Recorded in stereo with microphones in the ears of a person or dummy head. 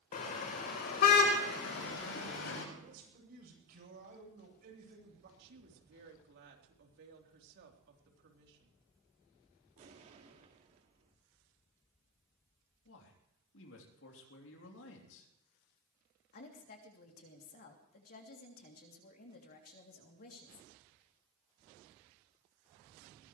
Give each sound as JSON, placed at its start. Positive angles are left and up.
{"t": 0.1, "sound": "a car horn", "side_deg": 45, "distance_m": 3.0}
{"t": 2.7, "sound": "a man speaking", "side_deg": -55, "distance_m": 9.0}
{"t": 5.4, "sound": "a woman speaking", "side_deg": -65, "distance_m": 3.5}
{"t": 9.8, "sound": "an explosion", "side_deg": -40, "distance_m": 2.0}
{"t": 12.8, "sound": "a man speaking", "side_deg": 70, "distance_m": 3.5}
{"t": 16.3, "sound": "a woman speaking", "side_deg": 50, "distance_m": 3.0}